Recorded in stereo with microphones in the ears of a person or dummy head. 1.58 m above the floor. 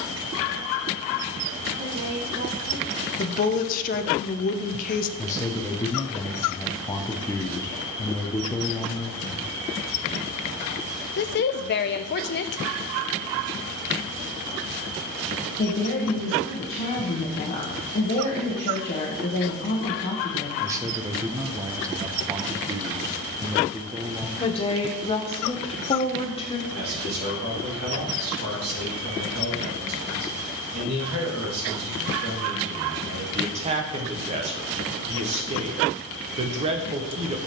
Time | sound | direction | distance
1.8 | a woman speaking | 45° right (ahead or behind) | 1.4 m
3.2 | a woman speaking | 45° left (ahead or behind) | 0.6 m
5.2 | a man speaking | 15° left (ahead or behind) | 0.6 m
11.2 | a woman speaking | 50° left (ahead or behind) | 0.5 m
15.6 | a woman speaking | 45° left (ahead or behind) | 1.1 m
20.6 | a man speaking | 20° right (ahead or behind) | 0.8 m
24.4 | a woman speaking | 25° left (ahead or behind) | 0.9 m
26.7 | a man speaking | 85° right | 2.5 m
33.4 | a man speaking | 30° right (ahead or behind) | 0.9 m